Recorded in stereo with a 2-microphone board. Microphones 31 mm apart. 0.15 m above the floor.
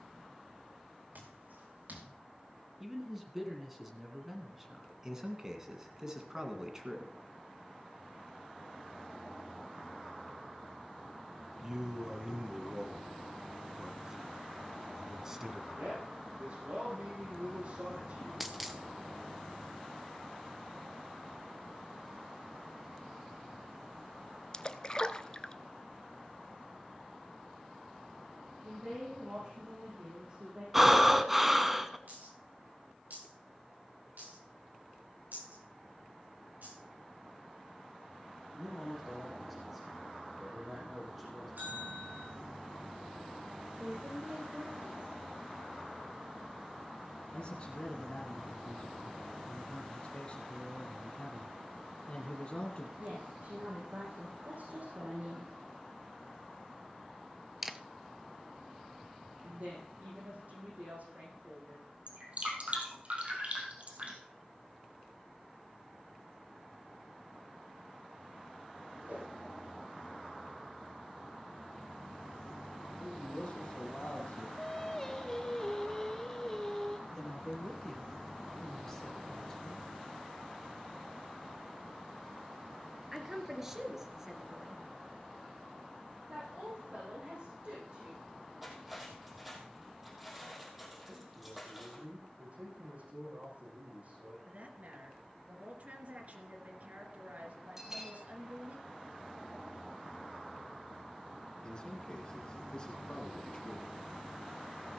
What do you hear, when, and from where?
1.1 s footsteps: 85° right, 3 m
2.8 s a man speaking: 5° right (ahead or behind), 1.3 m
5.0 s a man speaking: 15° right (ahead or behind), 1.8 m
11.6 s a man speaking: 15° right (ahead or behind), 1.1 m
15.7 s a man speaking: 65° right (ahead or behind), 6 m
18.4 s a dropped coin: centre (ahead or behind), 0.8 m
24.5 s a splash: 25° left (ahead or behind), 0.5 m
28.6 s a woman speaking: 50° right (ahead or behind), 6 m
30.7 s breathing: 5° right (ahead or behind), 0.9 m
32.1 s a dropped coin: 85° right, 9 m
38.5 s a man speaking: 15° right (ahead or behind), 4 m
41.6 s a bell: 75° right (ahead or behind), 4.5 m
43.8 s a woman speaking: 65° right (ahead or behind), 7 m
47.3 s a man speaking: 35° left (ahead or behind), 1.3 m
53.0 s a woman speaking: 70° right (ahead or behind), 5.5 m
57.6 s a camera shutter: 5° right (ahead or behind), 0.6 m
59.4 s a woman speaking: 65° right (ahead or behind), 7 m
62.1 s dripping: 50° right (ahead or behind), 3 m
69.0 s a whoosh: 70° right (ahead or behind), 5.5 m
73.0 s a man speaking: 50° left (ahead or behind), 4 m
74.6 s singing: 20° left (ahead or behind), 1.2 m
77.1 s a woman speaking: 15° left (ahead or behind), 3 m
83.1 s a woman speaking: 15° right (ahead or behind), 2 m
86.3 s a woman speaking: 60° right (ahead or behind), 6 m
88.6 s cutlery clinking: 10° right (ahead or behind), 3 m
91.1 s a man speaking: 60° right (ahead or behind), 9 m
94.5 s a woman speaking: 55° right (ahead or behind), 2.5 m
97.8 s a bell: 15° right (ahead or behind), 2.5 m
101.6 s a man speaking: 35° left (ahead or behind), 2 m